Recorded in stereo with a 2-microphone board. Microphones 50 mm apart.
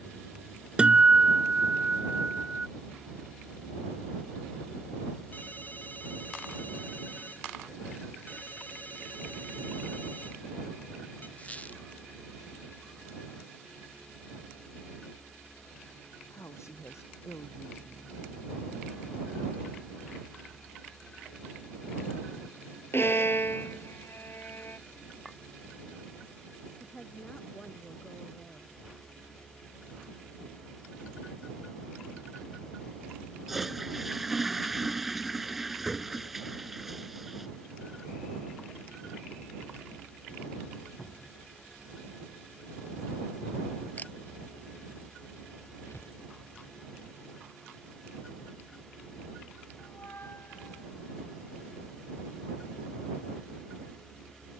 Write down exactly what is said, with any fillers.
House has ill used. Because not one will go away.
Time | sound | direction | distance
0.8 | a guitar | 25° right (ahead or behind) | ?
5.3 | a ringtone | 40° left (ahead or behind) | ?
11.4 | a squeak | 30° left (ahead or behind) | ?
16.3 | a woman speaking | 75° left (ahead or behind) | ?
22.9 | a violin | 55° left (ahead or behind) | ?
25.2 | a clink | 5° left (ahead or behind) | ?
26.8 | a woman speaking | 20° left (ahead or behind) | ?
33.5 | a toilet flushing | 5° right (ahead or behind) | ?
41.0 | a cupboard door | centre (ahead or behind) | ?
44.0 | a camera shutter | 35° left (ahead or behind) | ?
45.9 | tearing paper | 60° left (ahead or behind) | ?
49.8 | a squeak | 65° left (ahead or behind) | ?